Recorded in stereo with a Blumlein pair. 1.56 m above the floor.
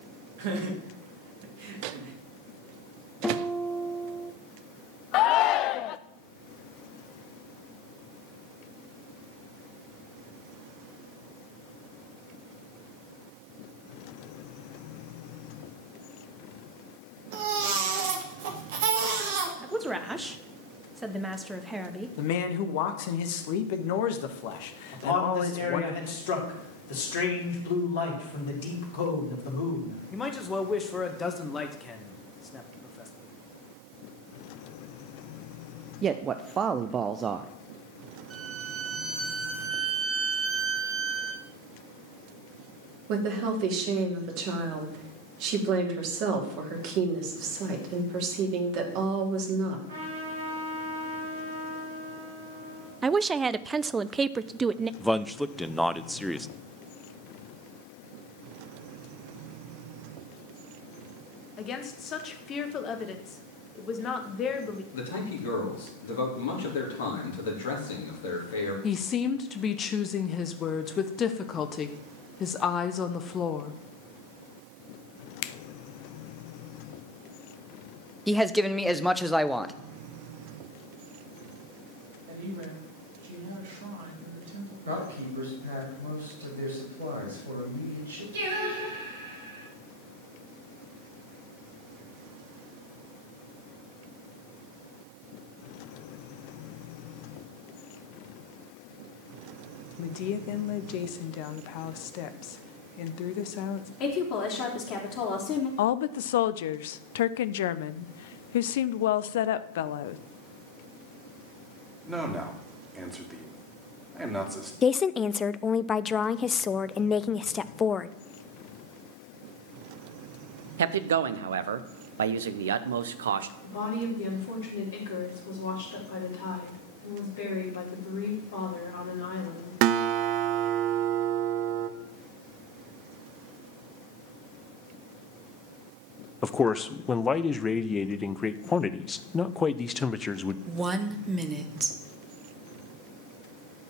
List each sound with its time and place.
0.4 s laughter: 50° right, 3.5 m
1.8 s a microwave: 45° right, 0.6 m
3.2 s a guitar: 10° left, 1.1 m
5.1 s a shout: 35° left, 0.6 m
17.3 s a baby crying: 55° right, 2 m
19.6 s a woman speaking: 10° right, 1.7 m
22.2 s a man speaking: 50° left, 1.5 m
24.9 s a man speaking: 60° left, 4 m
30.1 s a man speaking: 20° left, 2 m
36.0 s a man speaking: 25° right, 0.6 m
38.3 s a violin: 30° right, 3 m
43.1 s a woman speaking: 40° right, 3 m
49.9 s a trumpet: 70° right, 6.5 m
53.0 s a woman speaking: 15° right, 0.5 m
55.0 s a man speaking: straight ahead, 0.6 m
61.6 s a woman speaking: 25° left, 1.9 m
64.9 s a man speaking: 60° left, 3.5 m
68.8 s a woman speaking: 25° left, 1.1 m
75.4 s a finger snap: 50° left, 0.6 m
78.3 s a man speaking: straight ahead, 0.9 m
82.3 s a woman speaking: 60° right, 4 m
84.8 s a woman speaking: 70° right, 7.5 m
88.3 s singing: 60° right, 5.5 m
100.0 s a woman speaking: 45° left, 1.2 m
104.0 s a woman speaking: 35° left, 3.5 m
105.8 s a woman speaking: 55° left, 0.6 m
112.1 s a man speaking: 10° right, 3 m
114.8 s a woman speaking: 20° left, 0.6 m
120.8 s a man speaking: 65° right, 0.8 m
123.6 s a woman speaking: 65° left, 3.5 m
129.8 s a guitar: 40° right, 0.9 m
136.4 s a man speaking: 15° left, 0.8 m
140.7 s a woman speaking: 15° right, 1.5 m